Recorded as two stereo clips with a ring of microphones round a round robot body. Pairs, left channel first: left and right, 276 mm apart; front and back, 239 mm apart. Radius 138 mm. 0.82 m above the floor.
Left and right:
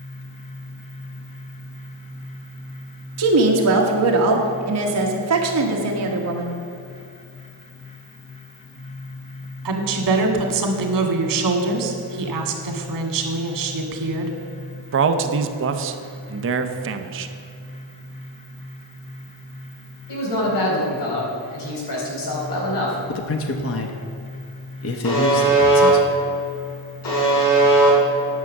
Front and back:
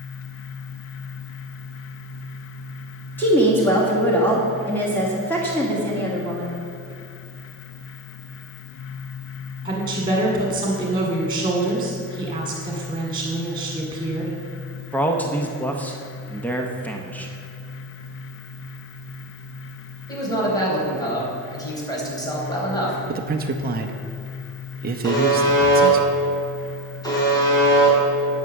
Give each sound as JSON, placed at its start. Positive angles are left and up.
{"t": 3.2, "sound": "a woman speaking", "azimuth_deg": -80, "distance_m": 1.6}
{"t": 9.7, "sound": "a woman speaking", "azimuth_deg": -105, "distance_m": 1.7}
{"t": 14.9, "sound": "a man speaking", "azimuth_deg": -80, "distance_m": 0.7}
{"t": 20.1, "sound": "a man speaking", "azimuth_deg": 75, "distance_m": 4.0}
{"t": 23.1, "sound": "a man speaking", "azimuth_deg": 130, "distance_m": 0.8}
{"t": 25.0, "sound": "a buzzer", "azimuth_deg": 75, "distance_m": 4.0}